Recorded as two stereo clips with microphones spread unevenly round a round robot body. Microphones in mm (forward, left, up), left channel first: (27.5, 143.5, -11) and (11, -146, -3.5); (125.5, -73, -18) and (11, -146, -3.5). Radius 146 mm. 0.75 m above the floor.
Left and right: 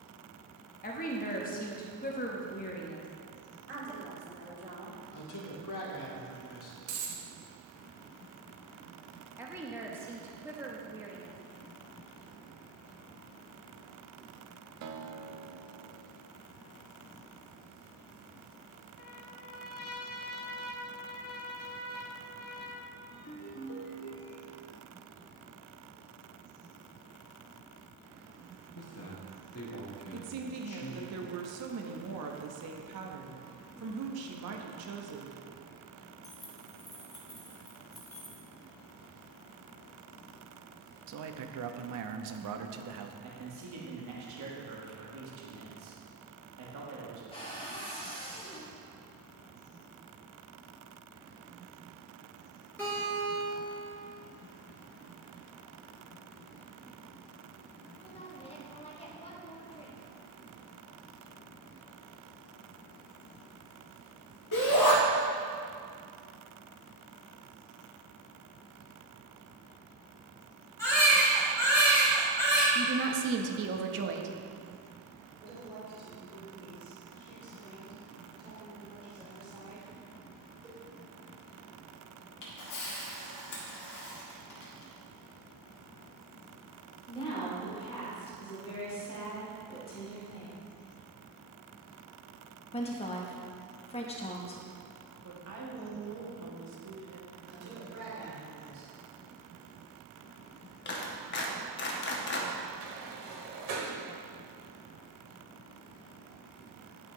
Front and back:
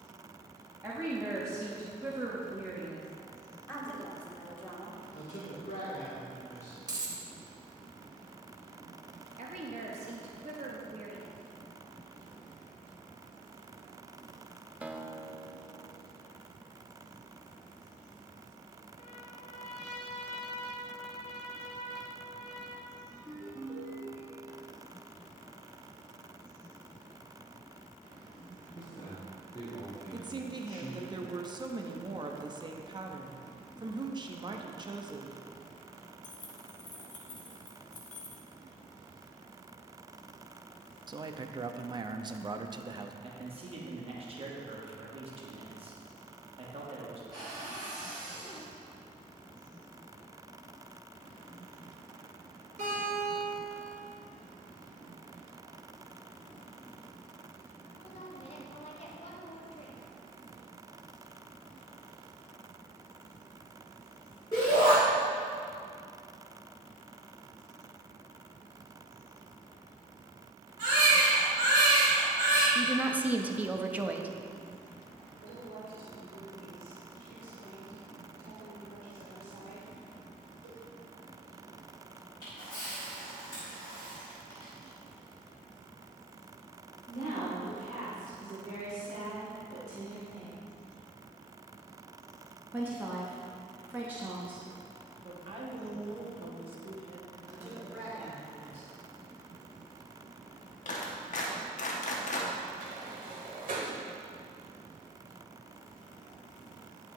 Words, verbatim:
Every nerve seemed to quiver with weariness. I'm taking up some more, John. I took a crack at it. Every nerve seemed to quiver with weariness. It seemed to him that there were so many more of the same pattern, from whom she might have chosen. So I picked her up in my arms and brought her to the house. I've been seated in the next chair to her for at least two minutes. I felt that it was... You do not seem to be overjoyed. Now, the past is a very sad but tender thing. Twenty-five, French tongs. But I know more on this good until the brag happens.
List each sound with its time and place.
0.8 s a woman speaking: 135° left, 0.8 m
3.7 s a woman speaking: 45° right, 2.5 m
5.1 s a man speaking: 80° left, 1.4 m
6.9 s a dropped coin: 85° right, 1.3 m
9.4 s a woman speaking: 175° right, 0.8 m
14.8 s a guitar: 65° right, 0.6 m
19.0 s a trumpet: 65° left, 0.8 m
23.1 s a ringtone: 120° left, 1.1 m
28.8 s a man speaking: 85° left, 1.2 m
30.1 s a woman speaking: 95° right, 0.7 m
36.2 s keys jangling: 10° left, 0.9 m
41.1 s a man speaking: 90° right, 0.6 m
43.2 s a man speaking: 105° right, 1.2 m
47.3 s a cupboard door: 150° left, 1.1 m
52.8 s a guitar: 170° left, 2.5 m
58.0 s a woman speaking: 20° left, 1.2 m
64.5 s a shout: 105° left, 1.8 m
70.8 s a baby crying: 165° left, 2.5 m
72.8 s a woman speaking: 65° right, 0.7 m
75.4 s a woman speaking: 165° right, 2.5 m
80.6 s a cowbell: 170° right, 0.8 m
82.4 s a camera shutter: 105° left, 1.8 m
87.1 s a woman speaking: 155° left, 2.5 m
92.7 s a woman speaking: 135° left, 0.6 m
95.2 s a woman speaking: 105° right, 1.6 m
97.5 s a man speaking: 70° right, 2.5 m
100.8 s a clap: 35° left, 0.8 m
102.8 s a sliding door: 140° right, 1.6 m